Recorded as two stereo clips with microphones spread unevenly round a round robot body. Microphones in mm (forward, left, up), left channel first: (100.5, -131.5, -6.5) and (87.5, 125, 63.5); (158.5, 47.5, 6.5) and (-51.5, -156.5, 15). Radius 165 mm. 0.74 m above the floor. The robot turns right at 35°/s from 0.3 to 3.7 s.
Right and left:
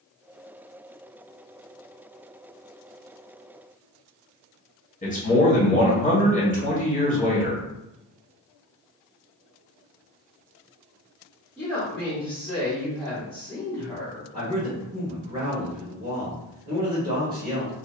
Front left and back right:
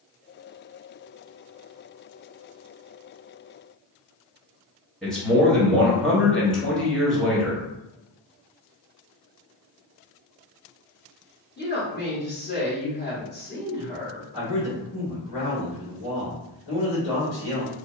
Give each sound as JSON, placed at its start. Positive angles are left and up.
{"t": 5.0, "sound": "a man speaking", "azimuth_deg": -40, "distance_m": 1.6}
{"t": 11.6, "sound": "a woman speaking", "azimuth_deg": -5, "distance_m": 1.3}
{"t": 14.3, "sound": "a man speaking", "azimuth_deg": 35, "distance_m": 1.7}